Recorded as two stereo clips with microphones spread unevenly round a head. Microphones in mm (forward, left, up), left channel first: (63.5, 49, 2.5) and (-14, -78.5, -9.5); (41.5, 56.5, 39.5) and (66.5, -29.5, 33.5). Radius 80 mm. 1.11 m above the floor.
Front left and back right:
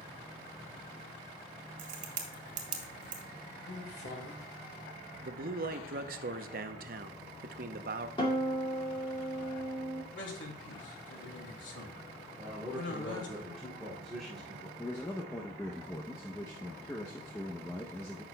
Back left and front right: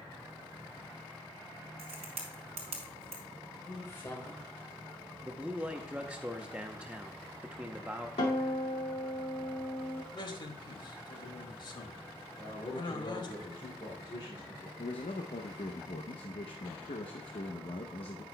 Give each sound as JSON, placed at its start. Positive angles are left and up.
{"t": 1.8, "sound": "a crack", "azimuth_deg": -115, "distance_m": 1.8}
{"t": 3.7, "sound": "a woman speaking", "azimuth_deg": 45, "distance_m": 1.6}
{"t": 5.2, "sound": "a man speaking", "azimuth_deg": -150, "distance_m": 0.7}
{"t": 8.2, "sound": "a guitar", "azimuth_deg": 120, "distance_m": 2.0}
{"t": 10.1, "sound": "a man speaking", "azimuth_deg": 80, "distance_m": 2.0}
{"t": 12.4, "sound": "a man speaking", "azimuth_deg": 150, "distance_m": 2.5}
{"t": 14.8, "sound": "a man speaking", "azimuth_deg": 135, "distance_m": 0.6}